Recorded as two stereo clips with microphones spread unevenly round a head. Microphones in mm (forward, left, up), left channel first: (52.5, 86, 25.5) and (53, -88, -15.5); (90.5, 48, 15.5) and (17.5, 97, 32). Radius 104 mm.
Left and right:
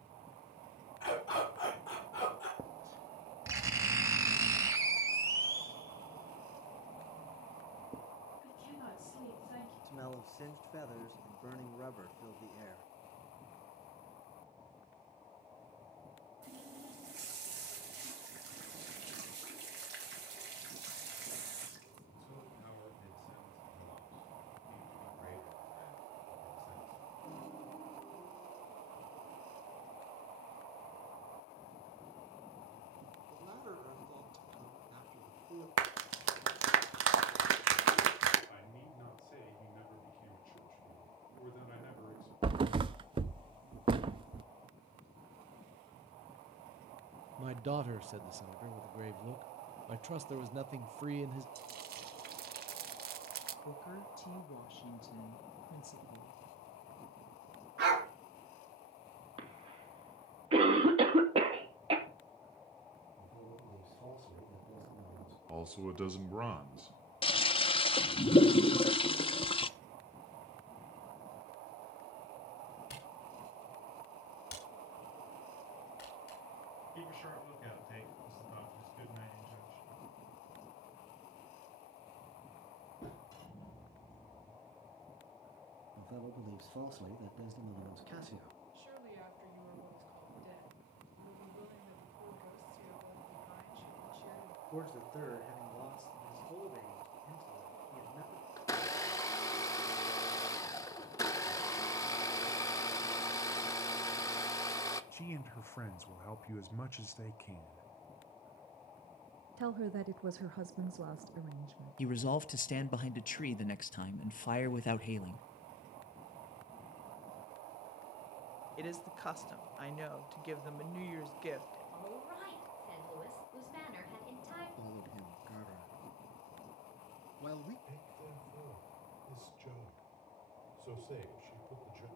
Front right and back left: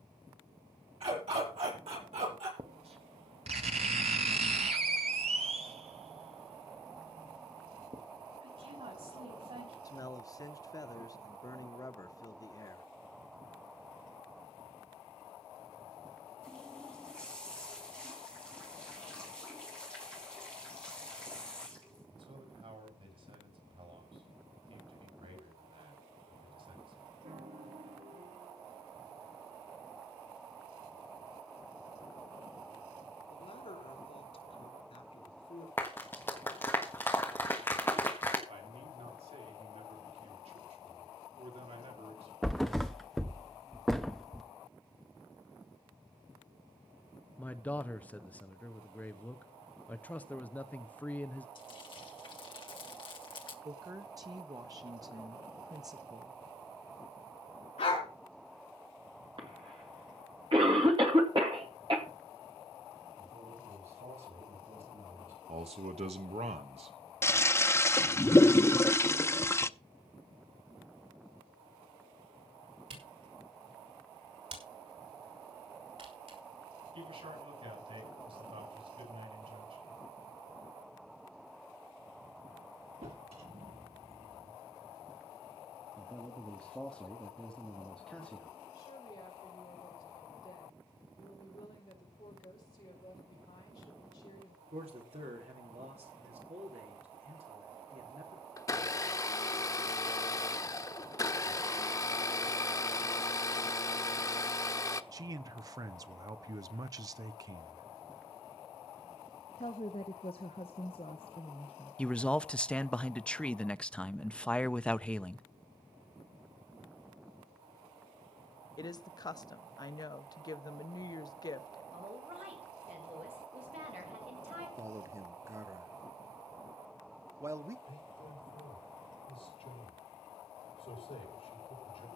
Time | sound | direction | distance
1.0 | a dog barking | 160° left | 10 m
2.6 | writing | 170° right | 1.0 m
8.4 | a woman speaking | 145° left | 7.5 m
9.8 | a man speaking | 15° left | 1.0 m
16.4 | a running tap | 135° right | 4 m
22.1 | a man speaking | 135° left | 6 m
27.2 | a piano | 160° left | 1.4 m
33.3 | a man speaking | 30° right | 4.5 m
35.8 | a clap | 110° right | 1.3 m
38.5 | a man speaking | 145° left | 4 m
42.4 | a thud | 150° right | 0.5 m
47.4 | a man speaking | 95° right | 0.7 m
51.5 | frying | 70° right | 1.2 m
53.6 | a woman speaking | 95° left | 0.8 m
57.8 | a dog barking | 60° right | 5 m
59.4 | a cough | 150° right | 2.5 m
63.2 | a man speaking | 175° left | 7 m
65.5 | a man speaking | 175° right | 1.0 m
67.2 | a toilet flushing | 30° left | 0.8 m
72.9 | a camera shutter | 140° left | 5.5 m
76.9 | a man speaking | 140° left | 8 m
83.0 | a drawer | 165° left | 7.5 m
86.0 | a man speaking | 125° right | 1.6 m
88.7 | a woman speaking | 85° right | 5 m
94.7 | a man speaking | 175° left | 3.5 m
98.6 | a blender | 15° left | 1.1 m
105.1 | a man speaking | straight behind | 0.6 m
109.6 | a woman speaking | 85° right | 0.5 m
112.0 | a man speaking | 45° left | 0.6 m
118.8 | a woman speaking | 5° right | 0.8 m
121.9 | a woman speaking | 175° right | 5 m
124.8 | a man speaking | 85° left | 1.1 m
127.9 | a man speaking | 45° right | 5.5 m